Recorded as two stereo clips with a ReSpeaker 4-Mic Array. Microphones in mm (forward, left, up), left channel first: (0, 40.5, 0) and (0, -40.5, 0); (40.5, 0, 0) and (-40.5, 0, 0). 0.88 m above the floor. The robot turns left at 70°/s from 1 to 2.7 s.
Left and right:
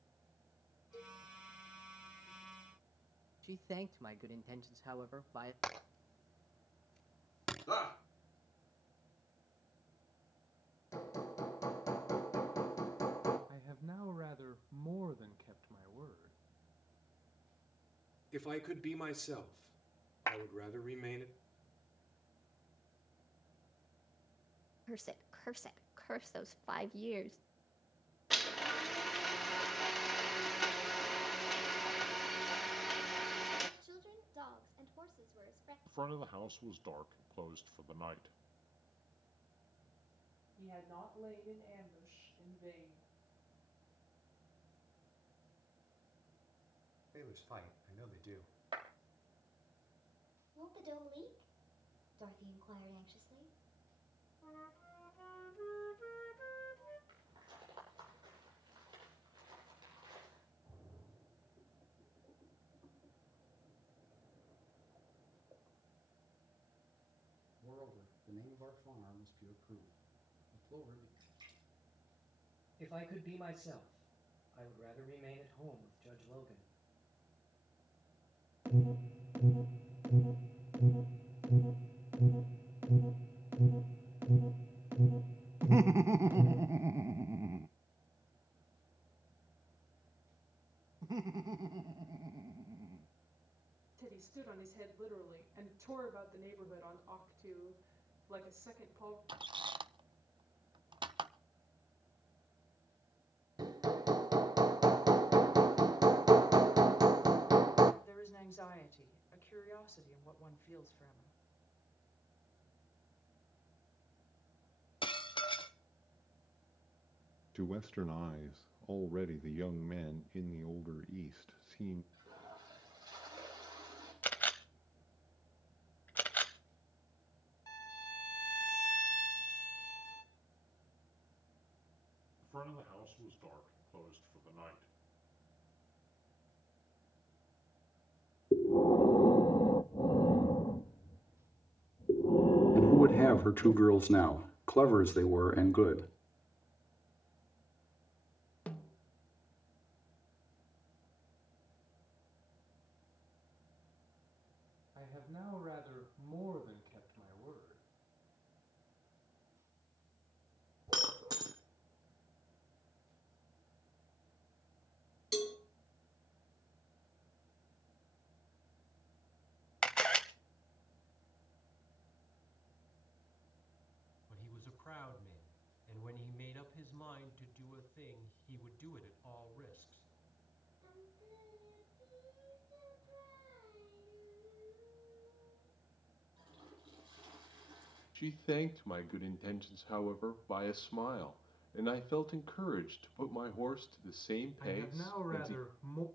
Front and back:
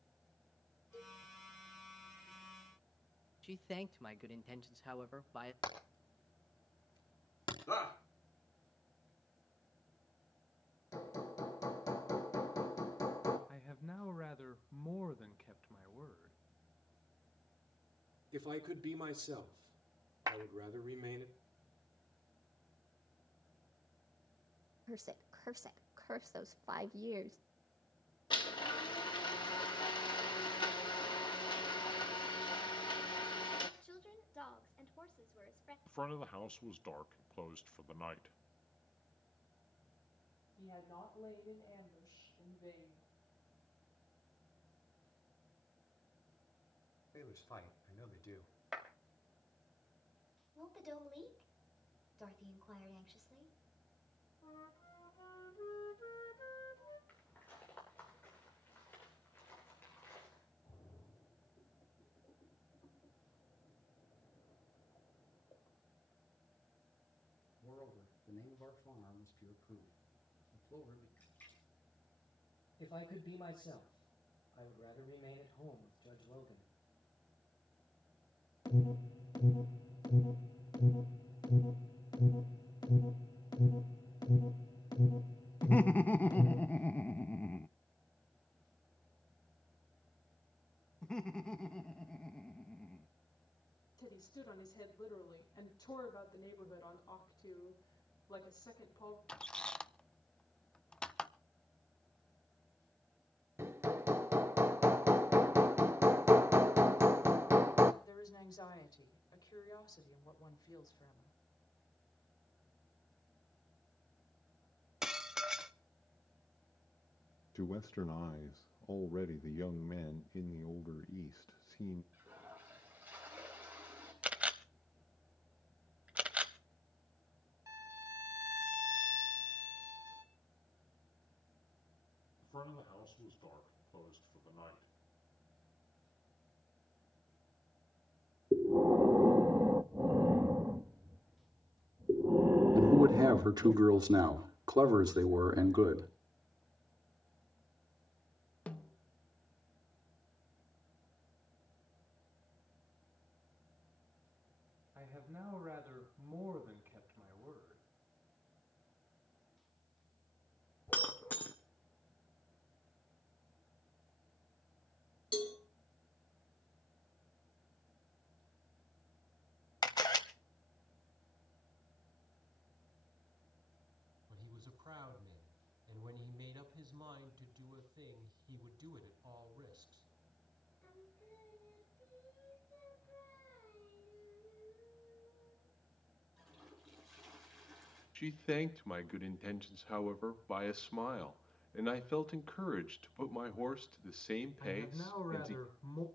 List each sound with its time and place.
0.9 s a cowbell: 55° left, 3 m; by 1.2 s 40° left, 3 m
3.4 s a man speaking: 90° right, 0.6 m
5.6 s hammering: 10° left, 4 m
7.7 s a shout: 45° left, 2.5 m
10.9 s hammering: 40° left, 1.8 m
13.5 s a man speaking: 85° right, 0.7 m
18.3 s a man speaking: straight behind, 2.5 m
20.3 s a clap: 145° left, 1.8 m
24.9 s a woman speaking: 175° left, 0.7 m
28.3 s a blender: straight ahead, 1.5 m
33.8 s a woman speaking: 75° right, 2 m
35.9 s a man speaking: 75° right, 0.7 m
40.6 s a woman speaking: 35° right, 5 m
47.1 s a man speaking: 45° right, 2.5 m
48.7 s a clap: 95° right, 3 m
50.5 s a woman speaking: 90° right, 5 m
54.4 s a flute: 10° left, 2.5 m
57.1 s footsteps: 70° right, 8.5 m; by 60.5 s 60° right, 10.5 m
60.6 s a splash: 30° right, 4 m
67.6 s a man speaking: 50° right, 9 m
71.2 s a splash: 70° right, 6.5 m
72.8 s a man speaking: 5° right, 4.5 m
78.7 s an alarm: 25° right, 3.5 m
85.6 s laughter: 60° right, 0.5 m
91.0 s laughter: 80° right, 0.9 m
94.0 s a woman speaking: 35° right, 7.5 m
99.3 s a squeak: 80° right, 0.6 m
103.6 s hammering: 125° right, 0.9 m
108.0 s a woman speaking: 30° left, 3 m
115.0 s dishes clattering: 95° left, 0.7 m
117.5 s a man speaking: 10° right, 0.7 m
122.1 s a toilet flushing: 115° right, 4.5 m
124.2 s a camera shutter: 125° left, 0.7 m
127.7 s a violin: 135° left, 2 m
132.4 s a man speaking: 25° right, 9.5 m
138.5 s breathing: 115° left, 0.5 m
142.7 s a man speaking: 155° left, 2 m
148.7 s a snare drum: 45° left, 0.8 m
154.9 s a man speaking: 120° right, 5.5 m
160.9 s breaking glass: 65° right, 1.7 m
165.3 s a cowbell: straight behind, 3 m
169.8 s a camera shutter: 15° left, 1.1 m
174.3 s a man speaking: 160° left, 4 m
180.8 s singing: 60° right, 4.5 m
186.4 s a toilet flushing: 90° right, 7 m
188.2 s a man speaking: 80° left, 1.3 m
194.6 s a man speaking: 30° left, 3.5 m